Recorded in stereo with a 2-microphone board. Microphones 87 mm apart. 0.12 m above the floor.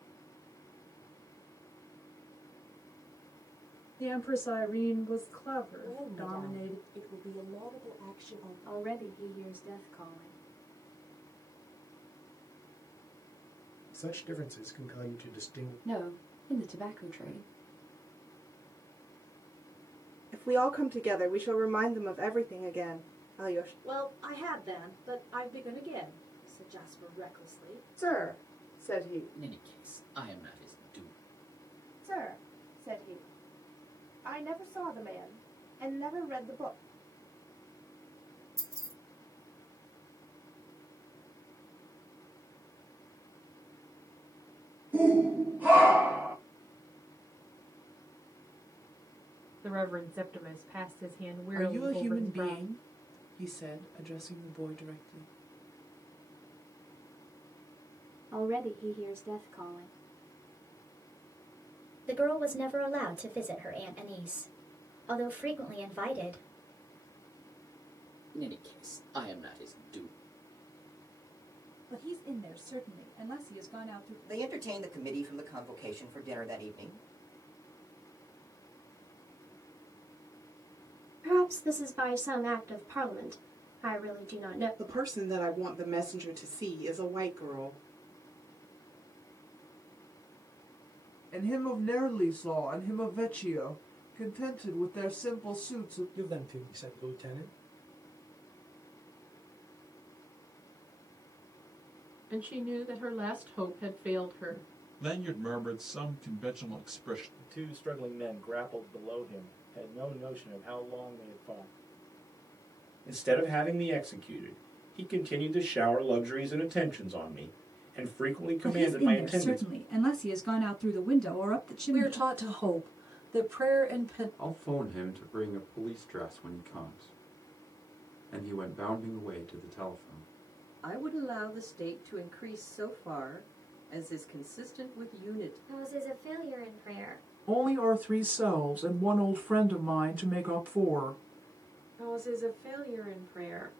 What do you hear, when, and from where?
4.0 s a woman speaking: 30° left (ahead or behind), 1.4 m
5.8 s a woman speaking: 45° right (ahead or behind), 1.8 m
8.7 s a woman speaking: 20° right (ahead or behind), 2 m
13.9 s a man speaking: 25° left (ahead or behind), 1.3 m
15.8 s a woman speaking: 10° right (ahead or behind), 1.5 m
20.3 s a woman speaking: 25° right (ahead or behind), 1.7 m
23.8 s a woman speaking: 45° right (ahead or behind), 1.5 m
28.0 s a woman speaking: 25° left (ahead or behind), 1.2 m
29.4 s a man speaking: 15° right (ahead or behind), 2.0 m
32.0 s a woman speaking: 30° right (ahead or behind), 2.5 m
38.6 s keys jangling: 35° right (ahead or behind), 1.9 m
44.9 s a shout: 20° right (ahead or behind), 1.4 m
49.6 s a woman speaking: 20° right (ahead or behind), 1.1 m
51.5 s a woman speaking: centre (ahead or behind), 1.7 m
58.3 s a woman speaking: 30° right (ahead or behind), 1.9 m
62.1 s a woman speaking: 20° right (ahead or behind), 2 m
68.3 s a man speaking: 45° right (ahead or behind), 2 m
71.9 s a woman speaking: 50° right (ahead or behind), 2.5 m
74.2 s a man speaking: 40° right (ahead or behind), 2.5 m
81.2 s a woman speaking: 35° right (ahead or behind), 2 m
84.8 s a woman speaking: 40° right (ahead or behind), 1.9 m
91.3 s a woman speaking: 15° left (ahead or behind), 1.1 m
96.2 s a man speaking: 50° right (ahead or behind), 1.7 m
102.3 s a woman speaking: 20° right (ahead or behind), 1.1 m
105.0 s a man speaking: 5° right (ahead or behind), 1.1 m
107.4 s a man speaking: 20° right (ahead or behind), 1.3 m
113.1 s a man speaking: 5° right (ahead or behind), 1.8 m
118.6 s a woman speaking: 5° left (ahead or behind), 1.3 m
121.9 s a woman speaking: 30° right (ahead or behind), 1.3 m
124.4 s a man speaking: centre (ahead or behind), 1.4 m
130.8 s a woman speaking: 40° right (ahead or behind), 2.5 m
135.7 s a woman speaking: 45° right (ahead or behind), 1.8 m
137.5 s a woman speaking: 20° right (ahead or behind), 1.1 m
142.0 s a woman speaking: 30° right (ahead or behind), 1.6 m